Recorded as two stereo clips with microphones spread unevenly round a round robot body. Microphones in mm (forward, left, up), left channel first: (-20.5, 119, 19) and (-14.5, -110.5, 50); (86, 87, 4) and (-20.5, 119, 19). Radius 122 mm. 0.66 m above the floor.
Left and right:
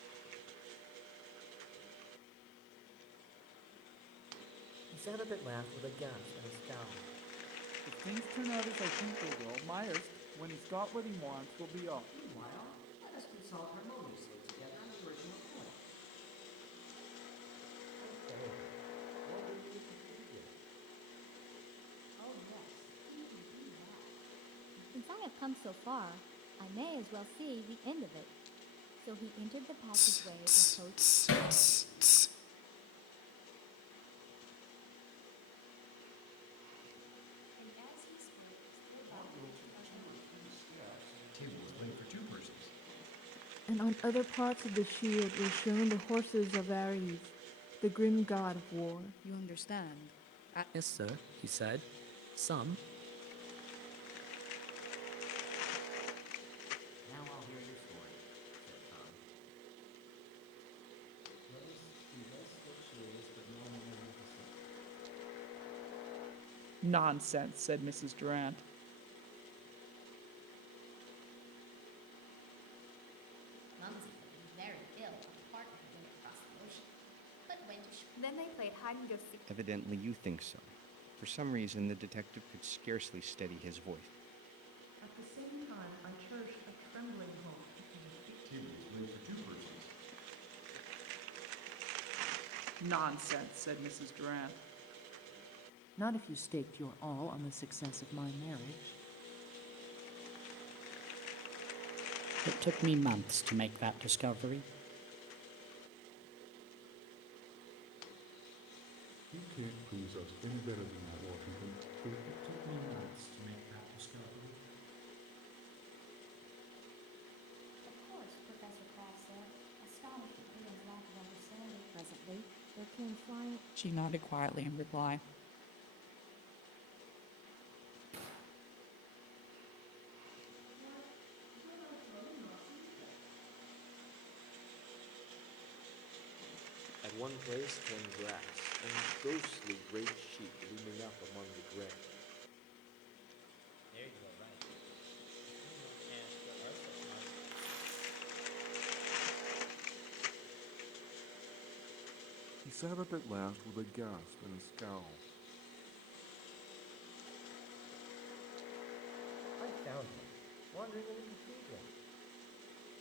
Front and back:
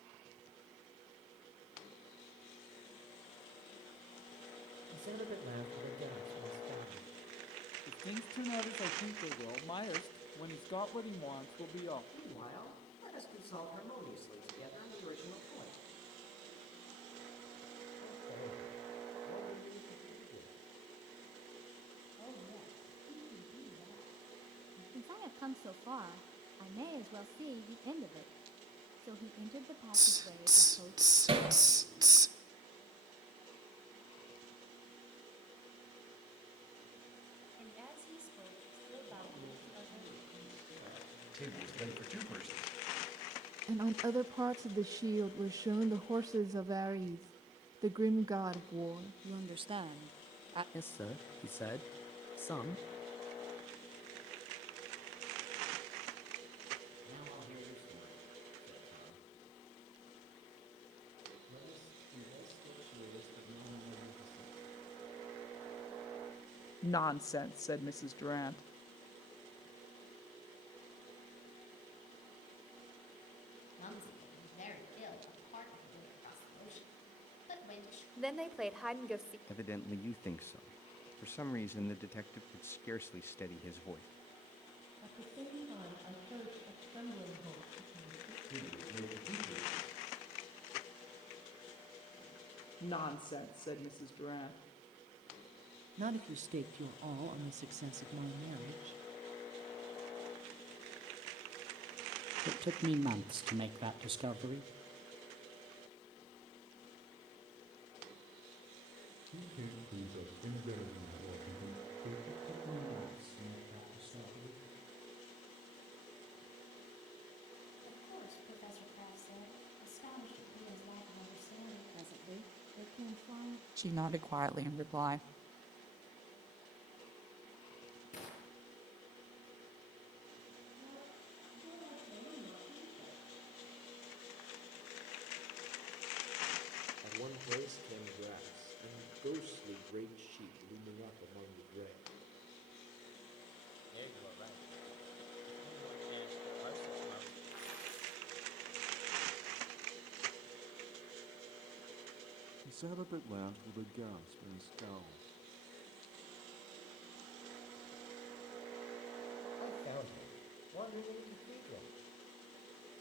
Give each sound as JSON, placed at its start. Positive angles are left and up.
{"t": 4.9, "sound": "a man speaking", "azimuth_deg": -170, "distance_m": 2.5}
{"t": 7.9, "sound": "a man speaking", "azimuth_deg": -5, "distance_m": 1.3}
{"t": 12.1, "sound": "a man speaking", "azimuth_deg": 20, "distance_m": 9.5}
{"t": 18.0, "sound": "a man speaking", "azimuth_deg": -25, "distance_m": 3.0}
{"t": 22.2, "sound": "a woman speaking", "azimuth_deg": -95, "distance_m": 3.5}
{"t": 24.9, "sound": "a woman speaking", "azimuth_deg": -160, "distance_m": 1.0}
{"t": 29.9, "sound": "a hiss", "azimuth_deg": 105, "distance_m": 1.1}
{"t": 31.3, "sound": "hammering", "azimuth_deg": 130, "distance_m": 6.0}
{"t": 37.6, "sound": "a woman speaking", "azimuth_deg": 85, "distance_m": 5.5}
{"t": 39.1, "sound": "a man speaking", "azimuth_deg": -155, "distance_m": 6.5}
{"t": 41.3, "sound": "a man speaking", "azimuth_deg": 75, "distance_m": 4.5}
{"t": 43.7, "sound": "a woman speaking", "azimuth_deg": 135, "distance_m": 0.7}
{"t": 49.2, "sound": "a woman speaking", "azimuth_deg": 125, "distance_m": 0.8}
{"t": 50.7, "sound": "a man speaking", "azimuth_deg": -65, "distance_m": 0.6}
{"t": 57.0, "sound": "a man speaking", "azimuth_deg": 170, "distance_m": 6.5}
{"t": 61.5, "sound": "a man speaking", "azimuth_deg": 155, "distance_m": 8.5}
{"t": 66.8, "sound": "a woman speaking", "azimuth_deg": -30, "distance_m": 0.6}
{"t": 73.8, "sound": "a woman speaking", "azimuth_deg": -30, "distance_m": 5.5}
{"t": 78.2, "sound": "a woman speaking", "azimuth_deg": 75, "distance_m": 2.0}
{"t": 79.5, "sound": "a man speaking", "azimuth_deg": -45, "distance_m": 0.5}
{"t": 85.0, "sound": "a woman speaking", "azimuth_deg": -120, "distance_m": 4.5}
{"t": 88.5, "sound": "a man speaking", "azimuth_deg": -90, "distance_m": 9.0}
{"t": 92.8, "sound": "a woman speaking", "azimuth_deg": -65, "distance_m": 1.5}
{"t": 96.0, "sound": "a woman speaking", "azimuth_deg": 165, "distance_m": 1.1}
{"t": 102.5, "sound": "a man speaking", "azimuth_deg": -150, "distance_m": 0.9}
{"t": 109.3, "sound": "a man speaking", "azimuth_deg": -160, "distance_m": 2.5}
{"t": 112.3, "sound": "a man speaking", "azimuth_deg": -130, "distance_m": 8.5}
{"t": 117.9, "sound": "a woman speaking", "azimuth_deg": -10, "distance_m": 5.5}
{"t": 121.9, "sound": "a woman speaking", "azimuth_deg": -165, "distance_m": 1.4}
{"t": 123.8, "sound": "a woman speaking", "azimuth_deg": 110, "distance_m": 0.6}
{"t": 128.1, "sound": "crushing", "azimuth_deg": -20, "distance_m": 10.0}
{"t": 130.8, "sound": "a woman speaking", "azimuth_deg": -130, "distance_m": 10.0}
{"t": 137.0, "sound": "a man speaking", "azimuth_deg": 180, "distance_m": 2.0}
{"t": 143.9, "sound": "a man speaking", "azimuth_deg": 30, "distance_m": 3.0}
{"t": 147.5, "sound": "a dropped coin", "azimuth_deg": -45, "distance_m": 7.0}
{"t": 152.7, "sound": "a man speaking", "azimuth_deg": -175, "distance_m": 0.8}
{"t": 159.6, "sound": "a man speaking", "azimuth_deg": 10, "distance_m": 2.5}